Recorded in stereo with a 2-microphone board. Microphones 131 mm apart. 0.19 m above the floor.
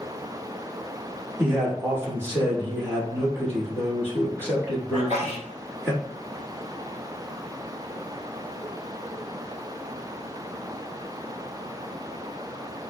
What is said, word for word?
He had often said he had no pity for those who accepted grace. Yeah.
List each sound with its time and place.
1.4 s a man speaking: 20° right (ahead or behind), 1.1 m
4.9 s a sneeze: 55° right (ahead or behind), 1.8 m